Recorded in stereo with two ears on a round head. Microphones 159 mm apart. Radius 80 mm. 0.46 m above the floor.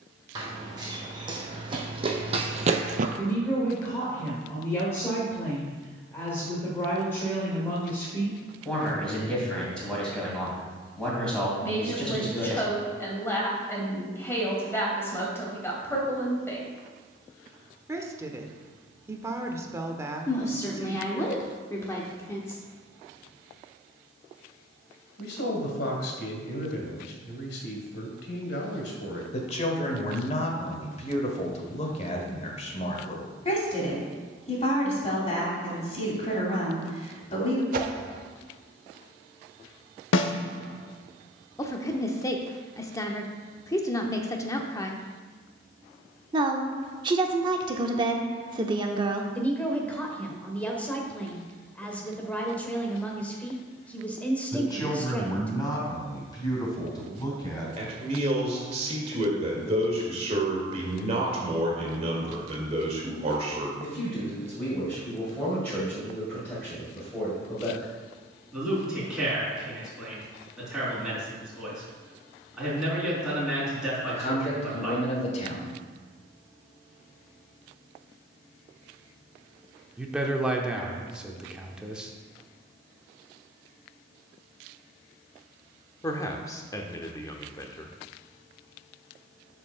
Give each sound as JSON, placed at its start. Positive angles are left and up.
{"t": 0.3, "sound": "running footsteps", "side_deg": -25, "distance_m": 2.5}
{"t": 3.2, "sound": "a woman speaking", "side_deg": 15, "distance_m": 1.5}
{"t": 8.7, "sound": "a man speaking", "side_deg": 5, "distance_m": 2.5}
{"t": 11.6, "sound": "a woman speaking", "side_deg": 15, "distance_m": 2.5}
{"t": 17.9, "sound": "a woman speaking", "side_deg": -15, "distance_m": 1.0}
{"t": 20.3, "sound": "a woman speaking", "side_deg": 15, "distance_m": 1.0}
{"t": 25.2, "sound": "a man speaking", "side_deg": 60, "distance_m": 1.9}
{"t": 29.3, "sound": "a man speaking", "side_deg": 40, "distance_m": 1.4}
{"t": 33.5, "sound": "a woman speaking", "side_deg": 35, "distance_m": 2.5}
{"t": 37.7, "sound": "a whoosh", "side_deg": -50, "distance_m": 0.8}
{"t": 40.1, "sound": "a snare drum", "side_deg": 75, "distance_m": 0.7}
{"t": 41.6, "sound": "a woman speaking", "side_deg": 20, "distance_m": 0.7}
{"t": 46.3, "sound": "a woman speaking", "side_deg": -25, "distance_m": 0.8}
{"t": 49.4, "sound": "a woman speaking", "side_deg": 10, "distance_m": 1.5}
{"t": 54.5, "sound": "a man speaking", "side_deg": 20, "distance_m": 3.5}
{"t": 57.8, "sound": "a man speaking", "side_deg": -35, "distance_m": 2.0}
{"t": 63.8, "sound": "a man speaking", "side_deg": 10, "distance_m": 2.0}
{"t": 68.5, "sound": "a man speaking", "side_deg": -5, "distance_m": 4.0}
{"t": 74.1, "sound": "a man speaking", "side_deg": 40, "distance_m": 1.8}
{"t": 80.0, "sound": "a man speaking", "side_deg": -5, "distance_m": 0.8}
{"t": 86.0, "sound": "a man speaking", "side_deg": 20, "distance_m": 0.8}